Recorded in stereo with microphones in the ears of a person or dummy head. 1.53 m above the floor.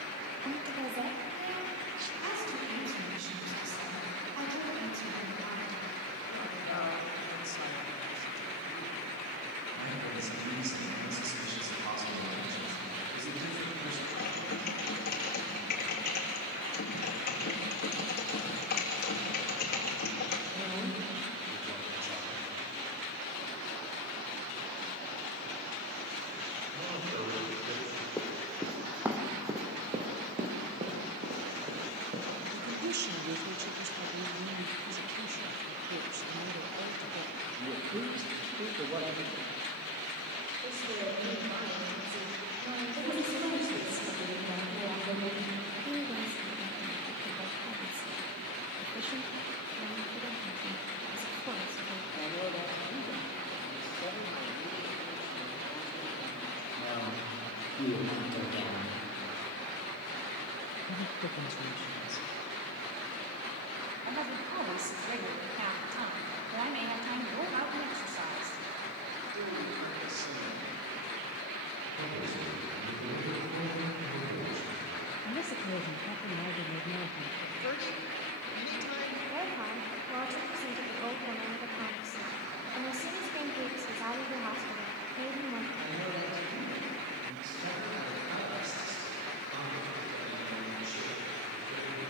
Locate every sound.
0.5 s a woman speaking: 25° right (ahead or behind), 2 m; by 2.1 s 50° right (ahead or behind), 2 m
2.2 s a woman speaking: 80° right, 9.5 m
6.3 s a woman speaking: 80° left, 4 m
9.8 s a man speaking: 85° right, 8.5 m
14.1 s typing on a keyboard: 50° left (ahead or behind), 3 m
20.5 s a man speaking: 10° right (ahead or behind), 4.5 m
26.7 s a man speaking: 30° right (ahead or behind), 5.5 m
28.2 s running footsteps: 10° left (ahead or behind), 3 m; by 32.2 s 50° right (ahead or behind), 6.5 m
32.4 s a woman speaking: 50° right (ahead or behind), 1.5 m
37.6 s a man speaking: 20° right (ahead or behind), 2.5 m
40.6 s a woman speaking: 35° right (ahead or behind), 4 m
43.0 s a woman speaking: 25° right (ahead or behind), 6 m
45.9 s a woman speaking: 10° right (ahead or behind), 2.5 m
52.1 s a man speaking: 25° left (ahead or behind), 3.5 m
56.8 s a man speaking: 30° left (ahead or behind), 4 m
60.9 s a woman speaking: 65° left (ahead or behind), 1.0 m
64.0 s a woman speaking: 35° right (ahead or behind), 2.5 m
69.3 s a man speaking: 85° right, 4 m
72.0 s a man speaking: 85° right, 6 m
75.2 s a woman speaking: 30° left (ahead or behind), 1.1 m
77.4 s a woman speaking: 80° left, 3.5 m
79.3 s a woman speaking: 15° right (ahead or behind), 2.5 m
85.7 s a man speaking: 55° right (ahead or behind), 7.5 m
88.3 s a man speaking: 85° right, 5.5 m